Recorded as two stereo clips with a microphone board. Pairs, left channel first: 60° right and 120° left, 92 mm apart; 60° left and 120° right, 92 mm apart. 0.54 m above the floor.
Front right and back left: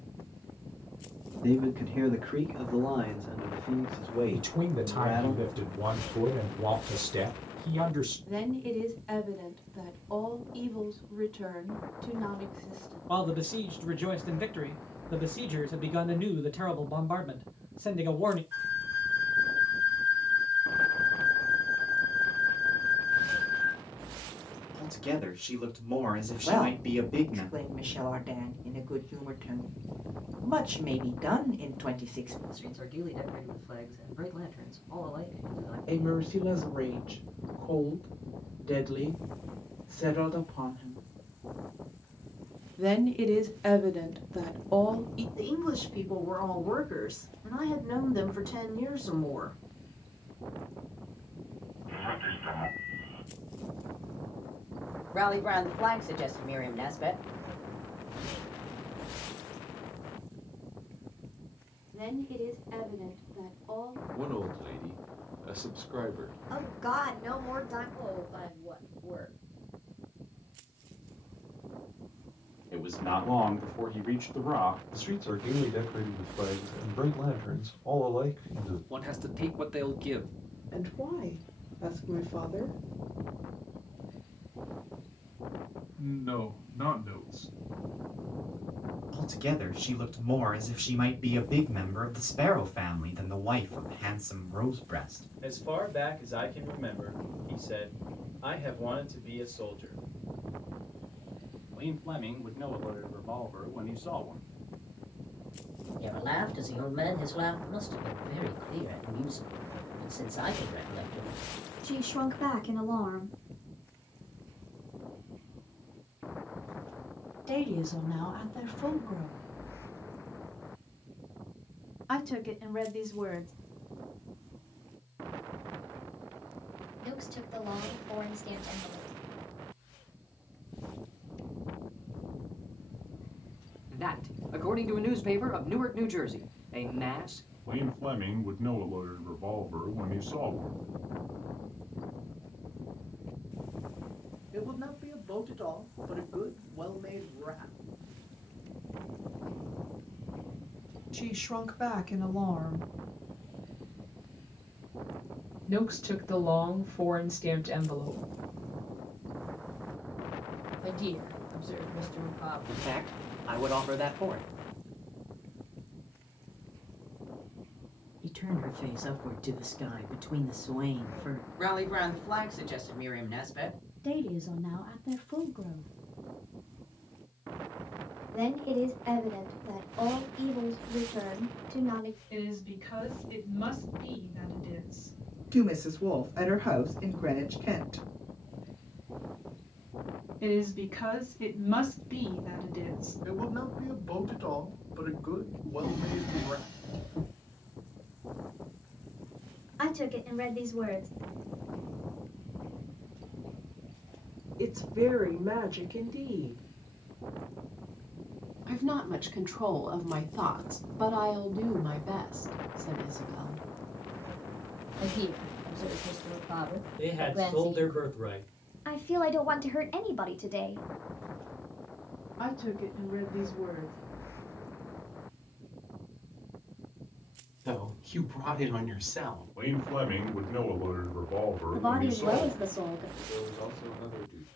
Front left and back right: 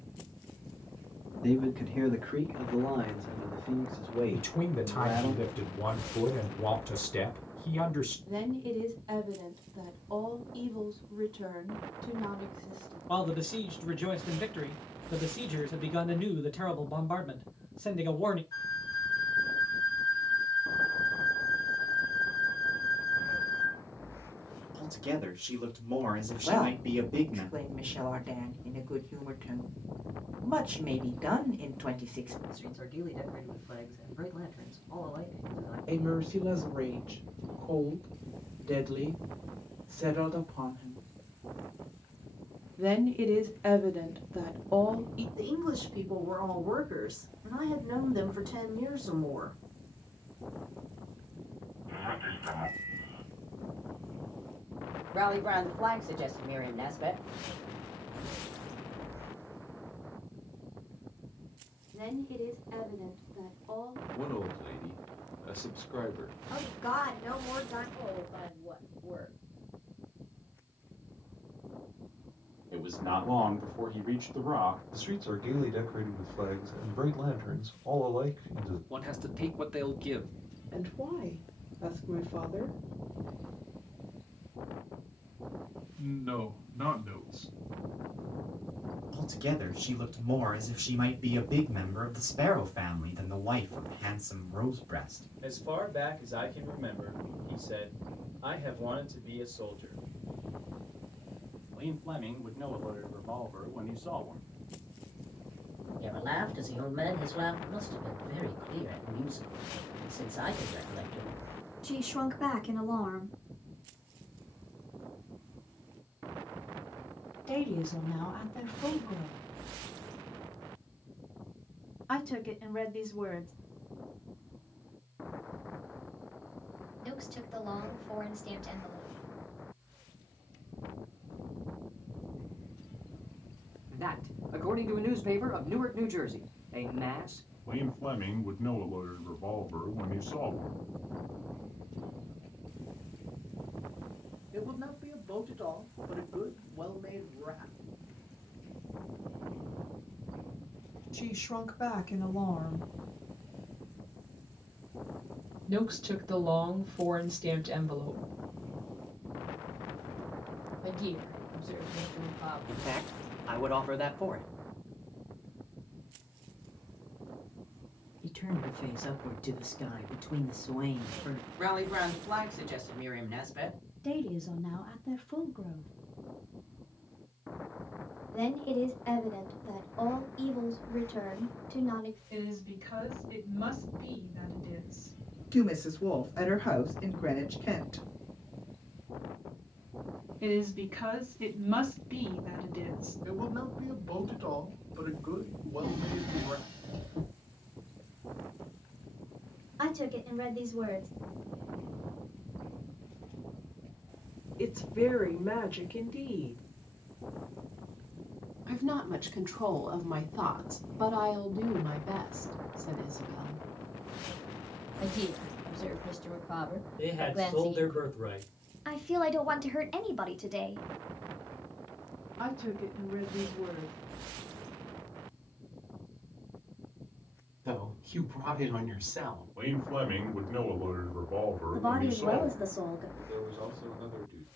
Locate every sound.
1.4 s a man speaking: 150° left, 1.1 m; by 5.3 s 90° right, 1.8 m
4.3 s a man speaking: 115° left, 1.2 m
8.3 s a woman speaking: 140° right, 1.5 m
13.1 s a man speaking: 10° right, 0.7 m
18.5 s a flute: 60° left, 1.0 m
24.7 s a man speaking: 140° right, 1.2 m
26.4 s a woman speaking: straight behind, 0.9 m
32.5 s a man speaking: 5° right, 1.6 m
35.9 s a woman speaking: 80° right, 1.5 m
42.8 s a woman speaking: 155° right, 0.7 m
45.4 s a woman speaking: 100° right, 1.6 m
51.9 s a man speaking: 130° right, 1.9 m
55.1 s a woman speaking: 115° right, 1.8 m
61.9 s a woman speaking: 170° right, 1.3 m
64.2 s a man speaking: 80° left, 0.6 m
66.5 s a woman speaking: 50° left, 0.8 m
68.0 s a woman speaking: 65° right, 1.2 m
72.7 s a man speaking: 115° right, 1.4 m
74.9 s a man speaking: 110° right, 1.8 m
78.9 s a man speaking: 175° right, 0.7 m
80.7 s a woman speaking: 75° right, 1.4 m
86.0 s a man speaking: 55° right, 0.7 m
89.1 s a man speaking: 95° right, 2 m
95.4 s a man speaking: 125° right, 1.7 m
101.8 s a man speaking: 60° right, 1.1 m
106.0 s a man speaking: 75° right, 1.7 m
111.8 s a woman speaking: 35° right, 0.9 m
117.5 s a woman speaking: 5° right, 1.4 m
122.1 s a woman speaking: 10° left, 0.6 m
127.0 s a woman speaking: 30° right, 1.5 m
133.9 s a man speaking: 155° right, 0.8 m
137.7 s a man speaking: 85° left, 0.7 m
144.5 s a man speaking: 155° right, 0.9 m
151.1 s a woman speaking: 25° left, 0.8 m
155.7 s a woman speaking: 110° right, 1.4 m
160.8 s a woman speaking: 80° right, 2 m
162.7 s a man speaking: straight behind, 0.7 m
168.2 s a man speaking: 75° left, 0.7 m
171.6 s a woman speaking: 65° right, 1.8 m
174.0 s a woman speaking: 10° right, 0.6 m
178.3 s a woman speaking: 90° left, 0.9 m
182.3 s a woman speaking: 90° right, 2 m
185.5 s a woman speaking: 85° left, 1.1 m
190.4 s a woman speaking: 85° right, 1.2 m
193.2 s a man speaking: 90° right, 1.9 m
195.7 s a drawer: 100° right, 1.3 m
199.8 s a woman speaking: 140° right, 1.3 m
204.6 s a woman speaking: 120° left, 0.8 m
208.7 s a woman speaking: 175° right, 1.1 m
215.0 s a woman speaking: 150° left, 0.9 m
217.0 s a man speaking: 5° left, 1.3 m
218.8 s a woman speaking: 40° right, 0.6 m
222.4 s a woman speaking: 65° right, 1.8 m
227.7 s a woman speaking: 155° right, 1.1 m
229.6 s a man speaking: 65° right, 1.6 m
231.7 s a woman speaking: 175° right, 1.1 m
233.2 s a man speaking: 90° right, 1.8 m